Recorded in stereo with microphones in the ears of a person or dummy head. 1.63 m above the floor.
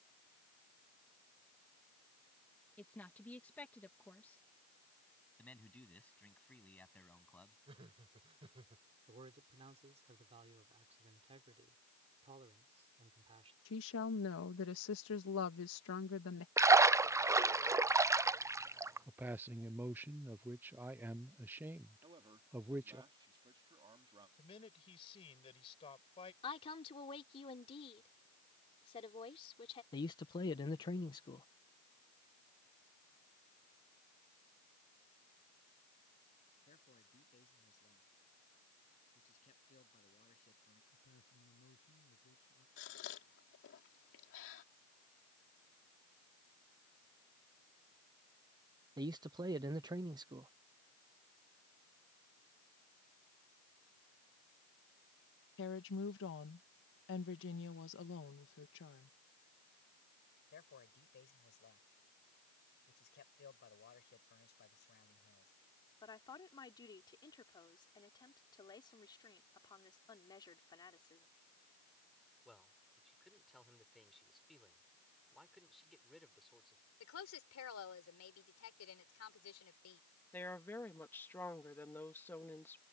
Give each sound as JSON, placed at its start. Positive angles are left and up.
{"t": 2.8, "sound": "a woman speaking", "side_deg": 5}
{"t": 5.4, "sound": "a man speaking", "side_deg": 5}
{"t": 7.7, "sound": "laughter", "side_deg": -30}
{"t": 9.1, "sound": "a man speaking", "side_deg": -35}
{"t": 13.7, "sound": "a woman speaking", "side_deg": 80}
{"t": 16.6, "sound": "a splash", "side_deg": -15}
{"t": 19.1, "sound": "a man speaking", "side_deg": -15}
{"t": 22.0, "sound": "a man speaking", "side_deg": -30}
{"t": 24.4, "sound": "a man speaking", "side_deg": 30}
{"t": 26.4, "sound": "a woman speaking", "side_deg": 30}
{"t": 29.9, "sound": "a man speaking", "side_deg": 20}
{"t": 36.7, "sound": "a man speaking", "side_deg": 40}
{"t": 40.9, "sound": "a man speaking", "side_deg": 60}
{"t": 42.8, "sound": "a gasp", "side_deg": 70}
{"t": 49.0, "sound": "a man speaking", "side_deg": -25}
{"t": 55.6, "sound": "a woman speaking", "side_deg": 70}
{"t": 60.5, "sound": "a man speaking", "side_deg": 50}
{"t": 66.0, "sound": "a woman speaking", "side_deg": 20}
{"t": 72.5, "sound": "a man speaking", "side_deg": 0}
{"t": 77.0, "sound": "a woman speaking", "side_deg": 85}
{"t": 80.3, "sound": "a woman speaking", "side_deg": 10}